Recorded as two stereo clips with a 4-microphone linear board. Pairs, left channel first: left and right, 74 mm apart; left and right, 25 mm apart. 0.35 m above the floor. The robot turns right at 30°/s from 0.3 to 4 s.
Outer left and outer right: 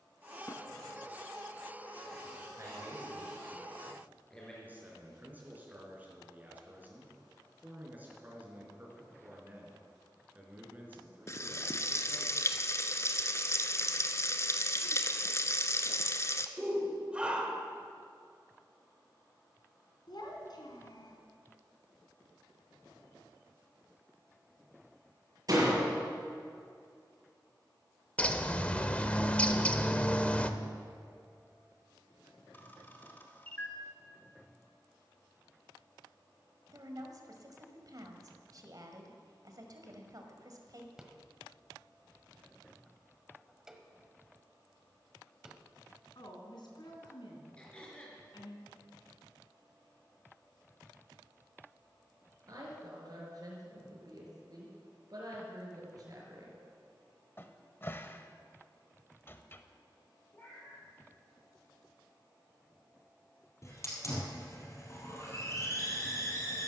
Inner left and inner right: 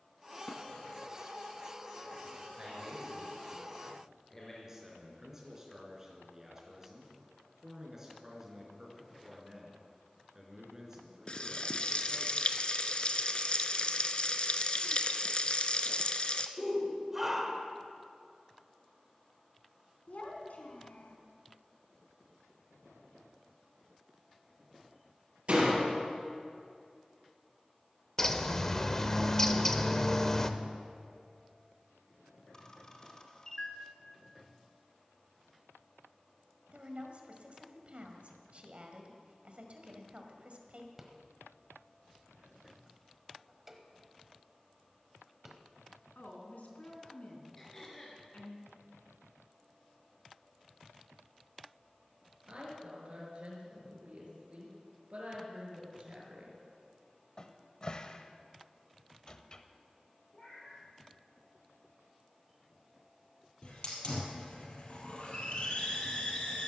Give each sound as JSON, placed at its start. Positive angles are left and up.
{"t": 0.5, "sound": "a snare drum", "side_deg": 45, "distance_m": 1.6}
{"t": 2.6, "sound": "a man speaking", "azimuth_deg": -35, "distance_m": 6.0}
{"t": 4.6, "sound": "a man speaking", "side_deg": -20, "distance_m": 4.0}
{"t": 11.3, "sound": "frying", "side_deg": 35, "distance_m": 0.8}
{"t": 16.6, "sound": "a shout", "side_deg": -15, "distance_m": 1.5}
{"t": 20.1, "sound": "a child speaking", "side_deg": 60, "distance_m": 3.0}
{"t": 25.5, "sound": "a door slam", "side_deg": -50, "distance_m": 6.0}
{"t": 28.2, "sound": "a bird", "side_deg": 15, "distance_m": 0.8}
{"t": 32.5, "sound": "a camera shutter", "side_deg": 25, "distance_m": 1.5}
{"t": 36.7, "sound": "a woman speaking", "side_deg": -50, "distance_m": 2.0}
{"t": 41.0, "sound": "a rattle", "side_deg": -5, "distance_m": 1.2}
{"t": 46.1, "sound": "a woman speaking", "side_deg": 70, "distance_m": 3.0}
{"t": 47.6, "sound": "throat clearing", "side_deg": 15, "distance_m": 4.0}
{"t": 52.5, "sound": "a woman speaking", "side_deg": -50, "distance_m": 5.0}
{"t": 57.4, "sound": "a cupboard door", "side_deg": 30, "distance_m": 0.8}
{"t": 60.3, "sound": "a cat meowing", "side_deg": 20, "distance_m": 5.5}
{"t": 63.6, "sound": "a hiss", "side_deg": 40, "distance_m": 3.0}